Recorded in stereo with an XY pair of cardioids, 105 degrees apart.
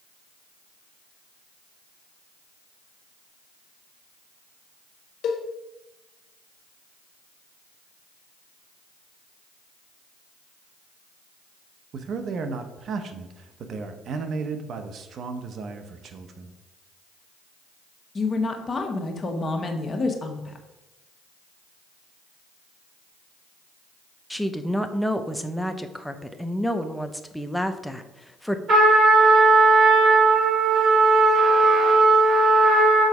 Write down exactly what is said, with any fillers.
With her, they are not passionate, but they are animated by the strong desire for children. You were not by when I told Mom and the others all about it. She did not know it was a magic carpet, and no one wants to be laughed at for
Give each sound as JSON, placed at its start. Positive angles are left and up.
{"t": 5.2, "sound": "a cowbell", "azimuth_deg": 65, "distance_m": 1.5}
{"t": 11.9, "sound": "a man speaking", "azimuth_deg": -60, "distance_m": 0.9}
{"t": 18.1, "sound": "a woman speaking", "azimuth_deg": 30, "distance_m": 1.2}
{"t": 24.3, "sound": "a woman speaking", "azimuth_deg": 0, "distance_m": 0.6}
{"t": 28.7, "sound": "a trumpet", "azimuth_deg": -60, "distance_m": 3.0}